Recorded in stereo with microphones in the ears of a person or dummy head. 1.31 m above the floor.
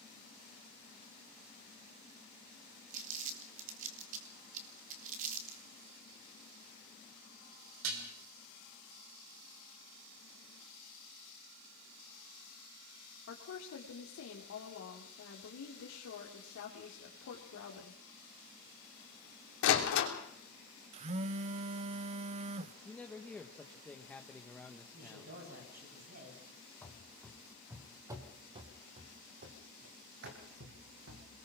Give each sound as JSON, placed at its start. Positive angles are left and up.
{"t": 2.9, "sound": "crumpling", "side_deg": -50, "distance_m": 3.5}
{"t": 7.8, "sound": "dishes clattering", "side_deg": -80, "distance_m": 4.0}
{"t": 13.3, "sound": "a woman speaking", "side_deg": 65, "distance_m": 3.0}
{"t": 19.6, "sound": "a door slam", "side_deg": 65, "distance_m": 3.0}
{"t": 20.9, "sound": "a phone buzzing", "side_deg": -40, "distance_m": 0.6}
{"t": 22.9, "sound": "a man speaking", "side_deg": 5, "distance_m": 1.5}
{"t": 24.9, "sound": "a woman speaking", "side_deg": -55, "distance_m": 8.5}
{"t": 26.8, "sound": "running footsteps", "side_deg": 5, "distance_m": 3.0}